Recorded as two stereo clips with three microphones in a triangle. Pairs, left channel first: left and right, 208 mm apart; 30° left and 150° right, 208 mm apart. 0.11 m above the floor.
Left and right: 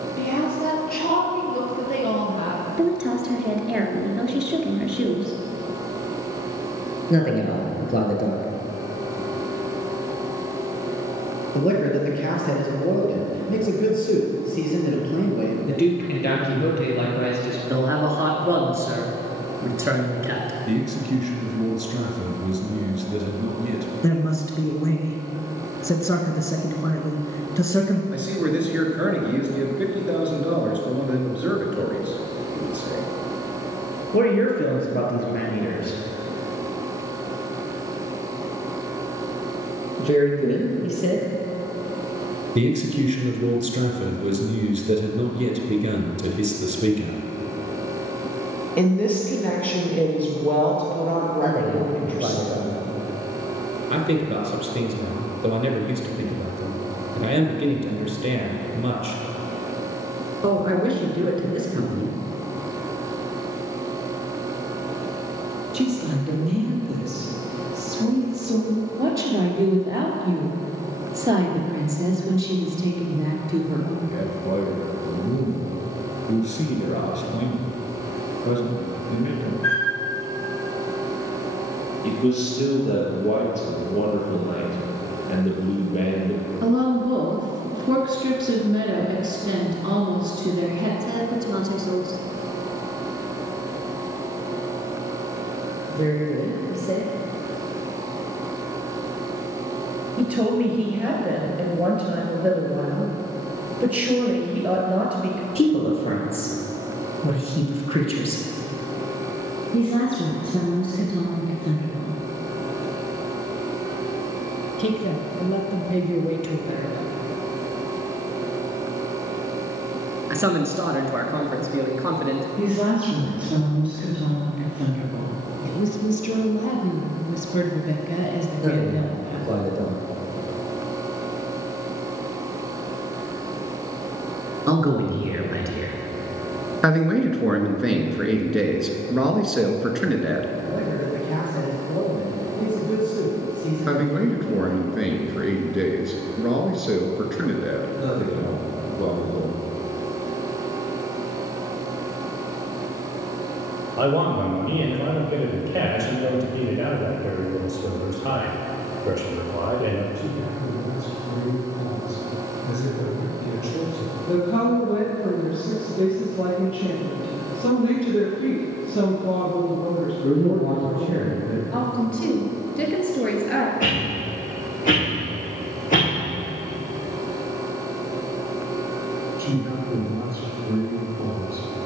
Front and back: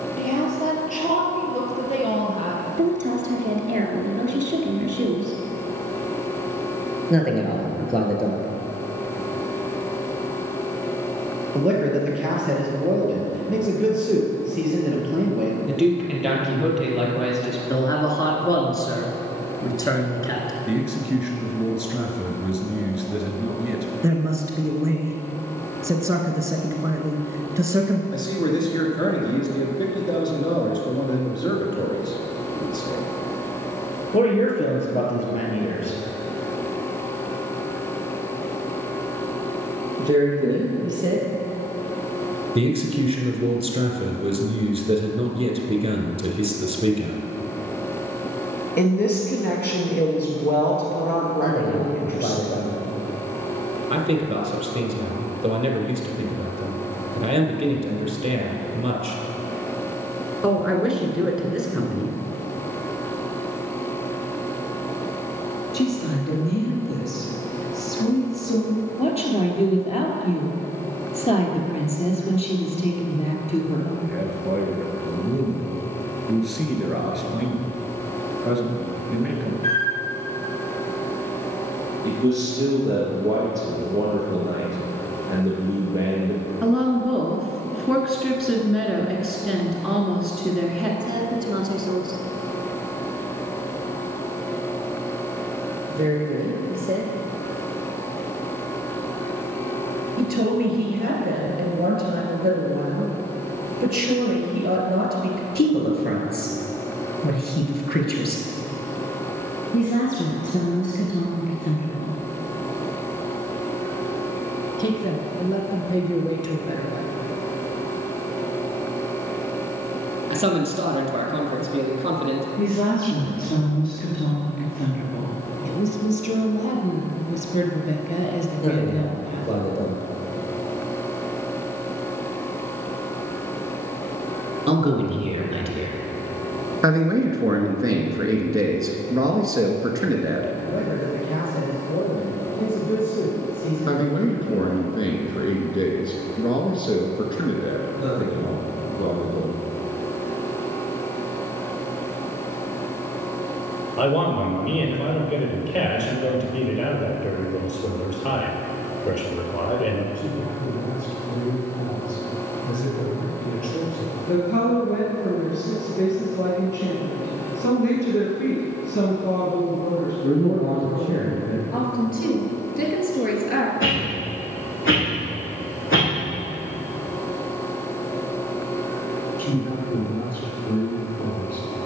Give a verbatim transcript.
They have that charming look that they all have. Bella tossed her head airily while she shook in her shoes. Nothing at all, replied the dog. The liquor that the calf's head has been boiled in makes a good soup, seasoned in a plain way. The Duke and Don Quixote likewise just... They'll have a hot run, sir, returned the captain. The execution of Lord Strafford was news that had not yet... There must be a way, said Sarka the Second quietly, to circum... I see where this here Carnegie is given fifty thousand dollars for one of them observatories, you would say. What are your feelings about these man-eaters? Very good, he said. The execution of Lord Strafford was news that had not yet begun to hiss the speaker. In this connection, it is well to put on record your interest. I think about such things now, though I never used to think about them, and I am beginning to understand much. Oh, I wish you'd do it to this company. She's going to demand this. Sweet soul, what should I do without you? Sighed the princess when she was taken back to her own. We have quite a room. You'll see there, I'll explain. Presently, we may come. It was still that white and wonderful night, and the blue band. Along both, forked strips of meadow extend almost to their heads. Said the tomato sauce. Very good, he said. He told me he had been in one time a little while, but surely he ought not to be... People of France. What a heap of creatures. These last words were most catatonic and thunderbolt. Take them and let them pave your way to a better life. I summoned Stoddard to our conference, feeling confident. These last words were most catatonic and thunderbolt. It was Mister Aladdin, whispered Rebecca as they ran down the path. I'll go in here, my dear. Having waited for him in vain for eighty days, Raleigh sailed for Trinidad. Having waited for him in vain for eighty days, Raleigh sailed for Trinidad. Nothing at all. I want my money, and if I don't get it in cash, I'm going to eat it out of that dirty little swindler's hide, Gresham replied, and she as if it would be a choice. The color went from their six faces like enchantment. Some leaped to their feet, some clawed little borders. Often, too, Dickens' stories are. She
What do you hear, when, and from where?
0.2 s a woman speaking: 70° left, 2.5 m
2.8 s a woman speaking: 175° right, 1.7 m
7.1 s a man speaking: 115° left, 1.8 m
11.6 s a man speaking: 125° left, 2.5 m
15.7 s a man speaking: 120° left, 2.5 m
17.7 s a man speaking: 25° right, 1.6 m
20.7 s a man speaking: 70° right, 1.7 m
24.0 s a man speaking: 150° left, 1.2 m
28.1 s a man speaking: 15° right, 1.7 m
34.1 s a man speaking: 80° left, 1.9 m
40.0 s a woman speaking: 145° left, 2.5 m
42.5 s a man speaking: 110° right, 1.3 m
48.8 s a woman speaking: 10° left, 2 m
51.4 s a man speaking: 15° right, 3.5 m
53.9 s a man speaking: 110° right, 1.3 m
60.4 s a man speaking: 70° right, 1.7 m
65.7 s a woman speaking: 5° right, 2.5 m
69.0 s a woman speaking: 20° right, 1.9 m
74.0 s a man speaking: 120° left, 1.6 m
79.6 s a flute: 170° left, 3 m
82.0 s a man speaking: 140° left, 2.5 m
86.6 s a woman speaking: 60° right, 1.3 m
91.0 s a woman speaking: 125° right, 1.2 m
95.9 s a woman speaking: 135° left, 3.5 m
100.2 s a woman speaking: 170° right, 2.5 m
105.5 s a woman speaking: 40° left, 2.0 m
109.7 s a woman speaking: 45° left, 1.5 m
114.8 s a man speaking: 80° left, 1.3 m
120.3 s a man speaking: 155° right, 1.2 m
122.6 s a woman speaking: 5° right, 2.5 m
125.7 s a woman speaking: 65° left, 1.4 m
128.6 s a man speaking: 25° right, 2.5 m
134.7 s a man speaking: 150° right, 1.4 m
136.8 s a man speaking: 175° right, 1.1 m
140.6 s a man speaking: 25° left, 3.5 m
143.9 s a man speaking: 5° right, 1.2 m
148.0 s a man speaking: 35° left, 3 m
154.0 s a man speaking: 20° right, 2.5 m
160.2 s a man speaking: 70° left, 3.5 m
164.3 s a woman speaking: 30° left, 3 m
170.2 s a man speaking: 55° left, 3 m
171.7 s a woman speaking: 10° left, 2 m
173.8 s a whoosh: 40° left, 3.5 m
179.4 s a man speaking: 15° right, 3 m